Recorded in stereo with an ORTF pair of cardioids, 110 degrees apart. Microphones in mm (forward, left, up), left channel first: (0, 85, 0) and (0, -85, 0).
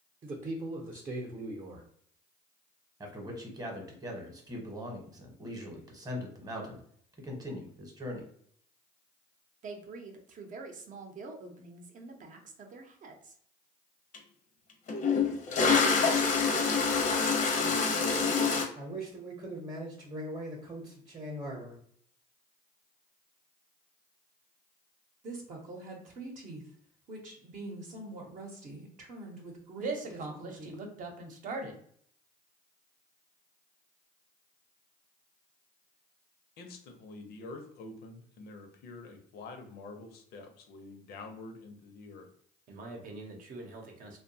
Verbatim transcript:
The people of the state of New York. After which he gathered together his few belongings and leisurely descended the mountain to continue his journey. They breathe through very small gill openings in the backs of their heads. I wish that we could have managed to bring away the coats of chain armor. This buckle had three teeth, which, being somewhat rusty, turned with great This accomplished, difficulty. He looked up and started. Instantly the earth opened, and there appeared a flight of marble steps leading downward into the earth. In my opinion, the true and healthy constitution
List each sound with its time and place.
0.2 s a man speaking: 35° right, 0.7 m
3.0 s a man speaking: 20° right, 0.9 m
9.6 s a woman speaking: 50° right, 0.6 m
14.1 s a toilet flushing: 50° left, 0.6 m
18.8 s a man speaking: 25° right, 0.8 m
25.2 s a woman speaking: 50° right, 0.7 m
29.8 s a man speaking: 50° right, 0.8 m
36.6 s a man speaking: 70° left, 0.7 m
42.7 s a man speaking: 60° right, 0.7 m